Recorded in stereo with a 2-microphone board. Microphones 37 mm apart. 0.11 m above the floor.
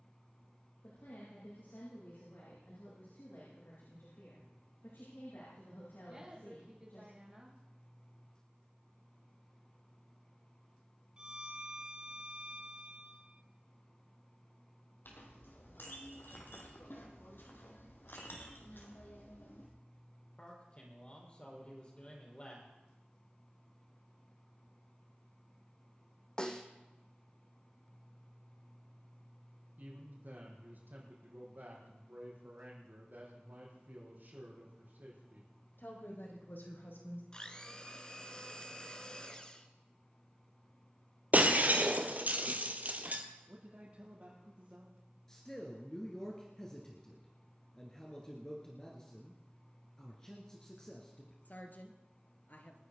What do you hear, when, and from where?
0.8 s a woman speaking: 80° left, 8 m
6.1 s a woman speaking: 25° right (ahead or behind), 5 m
11.2 s a violin: 25° right (ahead or behind), 0.7 m
15.1 s a clink: 70° left (ahead or behind), 2.5 m
20.4 s a man speaking: 30° left (ahead or behind), 4.5 m
26.4 s a snare drum: 20° left (ahead or behind), 1.5 m
29.8 s a man speaking: 60° right (ahead or behind), 5 m
35.8 s a woman speaking: 75° left (ahead or behind), 4 m
37.3 s a blender: 25° left (ahead or behind), 1.3 m
41.3 s breaking glass: 50° right (ahead or behind), 1.4 m
43.5 s a man speaking: 50° right (ahead or behind), 7.5 m
45.3 s a man speaking: 15° left (ahead or behind), 1.9 m
51.5 s a woman speaking: 50° left (ahead or behind), 1.9 m